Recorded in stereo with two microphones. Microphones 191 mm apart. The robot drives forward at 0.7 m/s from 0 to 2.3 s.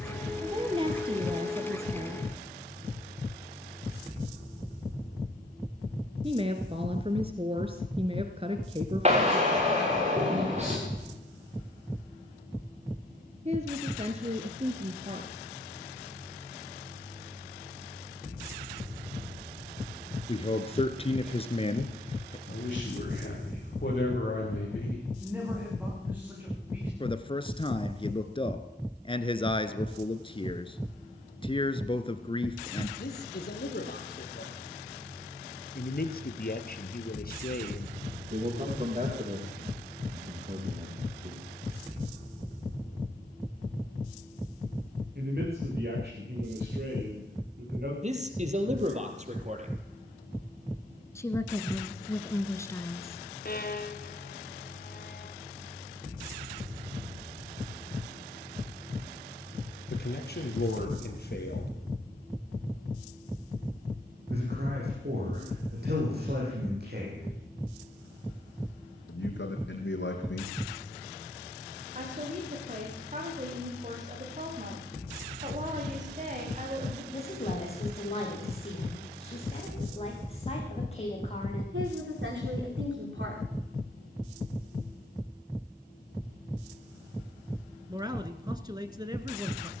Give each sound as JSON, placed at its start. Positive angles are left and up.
{"t": 0.4, "sound": "a woman speaking", "side_deg": -25, "distance_m": 2.5}
{"t": 6.2, "sound": "a woman speaking", "side_deg": -30, "distance_m": 1.4}
{"t": 9.1, "sound": "a drill", "side_deg": -35, "distance_m": 6.0}
{"t": 13.4, "sound": "a woman speaking", "side_deg": -35, "distance_m": 1.4}
{"t": 20.3, "sound": "a man speaking", "side_deg": 30, "distance_m": 1.5}
{"t": 22.5, "sound": "a man speaking", "side_deg": 45, "distance_m": 7.0}
{"t": 25.2, "sound": "a man speaking", "side_deg": -10, "distance_m": 9.0}
{"t": 27.0, "sound": "a man speaking", "side_deg": 30, "distance_m": 1.2}
{"t": 33.0, "sound": "a man speaking", "side_deg": 55, "distance_m": 3.5}
{"t": 35.8, "sound": "a man speaking", "side_deg": 55, "distance_m": 2.0}
{"t": 38.3, "sound": "a man speaking", "side_deg": -40, "distance_m": 5.5}
{"t": 45.1, "sound": "a man speaking", "side_deg": -55, "distance_m": 9.0}
{"t": 48.0, "sound": "a man speaking", "side_deg": -40, "distance_m": 3.0}
{"t": 51.1, "sound": "a woman speaking", "side_deg": 15, "distance_m": 1.1}
{"t": 53.5, "sound": "a violin", "side_deg": 55, "distance_m": 1.5}
{"t": 59.9, "sound": "a man speaking", "side_deg": 60, "distance_m": 3.0}
{"t": 64.3, "sound": "a man speaking", "side_deg": -60, "distance_m": 6.5}
{"t": 69.1, "sound": "a man speaking", "side_deg": 70, "distance_m": 5.0}
{"t": 72.0, "sound": "a woman speaking", "side_deg": -40, "distance_m": 6.5}
{"t": 77.1, "sound": "a woman speaking", "side_deg": 35, "distance_m": 7.5}
{"t": 81.7, "sound": "a woman speaking", "side_deg": -80, "distance_m": 8.0}
{"t": 87.9, "sound": "a man speaking", "side_deg": -20, "distance_m": 1.2}